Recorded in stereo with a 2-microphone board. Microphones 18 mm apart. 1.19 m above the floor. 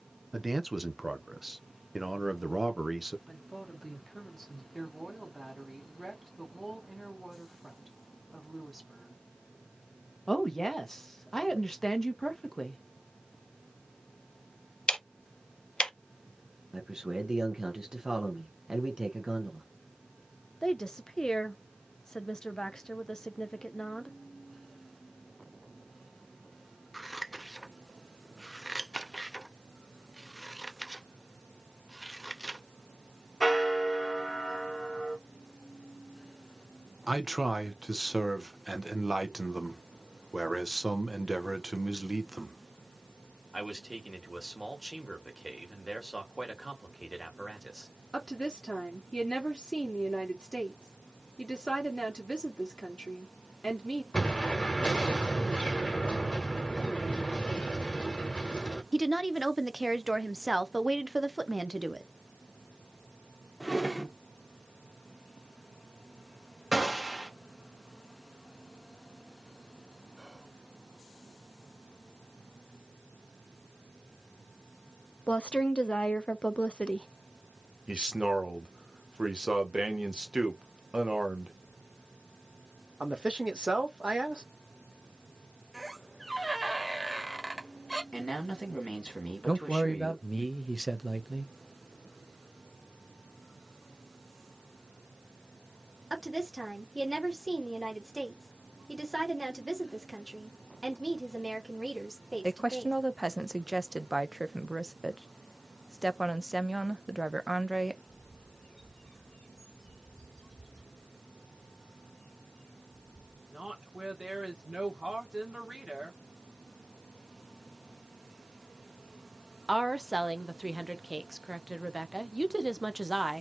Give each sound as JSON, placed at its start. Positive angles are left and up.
{"t": 0.3, "sound": "a man speaking", "side_deg": -15, "distance_m": 0.7}
{"t": 3.3, "sound": "a woman speaking", "side_deg": 10, "distance_m": 1.8}
{"t": 4.7, "sound": "a woman speaking", "side_deg": -5, "distance_m": 2.0}
{"t": 10.3, "sound": "a woman speaking", "side_deg": 15, "distance_m": 1.3}
{"t": 14.9, "sound": "ticking", "side_deg": 85, "distance_m": 0.8}
{"t": 16.7, "sound": "a man speaking", "side_deg": -30, "distance_m": 1.0}
{"t": 20.6, "sound": "a woman speaking", "side_deg": 35, "distance_m": 0.6}
{"t": 26.9, "sound": "scissors", "side_deg": 0, "distance_m": 0.5}
{"t": 33.4, "sound": "a bell", "side_deg": 35, "distance_m": 2.0}
{"t": 37.1, "sound": "a man speaking", "side_deg": -35, "distance_m": 0.9}
{"t": 43.5, "sound": "a man speaking", "side_deg": 0, "distance_m": 1.9}
{"t": 48.1, "sound": "a woman speaking", "side_deg": 50, "distance_m": 1.7}
{"t": 54.1, "sound": "an explosion", "side_deg": 60, "distance_m": 1.3}
{"t": 58.9, "sound": "a woman speaking", "side_deg": -30, "distance_m": 0.6}
{"t": 63.6, "sound": "a drawer", "side_deg": 10, "distance_m": 1.1}
{"t": 66.7, "sound": "a gunshot", "side_deg": -25, "distance_m": 1.3}
{"t": 70.2, "sound": "whispering", "side_deg": -5, "distance_m": 2.0}
{"t": 75.3, "sound": "a woman speaking", "side_deg": 80, "distance_m": 0.7}
{"t": 77.9, "sound": "a man speaking", "side_deg": -55, "distance_m": 1.2}
{"t": 83.0, "sound": "a man speaking", "side_deg": -70, "distance_m": 1.1}
{"t": 85.7, "sound": "a squeak", "side_deg": 10, "distance_m": 0.9}
{"t": 88.1, "sound": "a man speaking", "side_deg": 60, "distance_m": 2.0}
{"t": 89.5, "sound": "a man speaking", "side_deg": 5, "distance_m": 0.7}
{"t": 96.1, "sound": "a woman speaking", "side_deg": 10, "distance_m": 2.0}
{"t": 102.4, "sound": "a woman speaking", "side_deg": 5, "distance_m": 0.6}
{"t": 108.1, "sound": "a bird", "side_deg": 40, "distance_m": 2.0}
{"t": 113.5, "sound": "a woman speaking", "side_deg": -60, "distance_m": 1.3}
{"t": 119.7, "sound": "a woman speaking", "side_deg": -20, "distance_m": 0.5}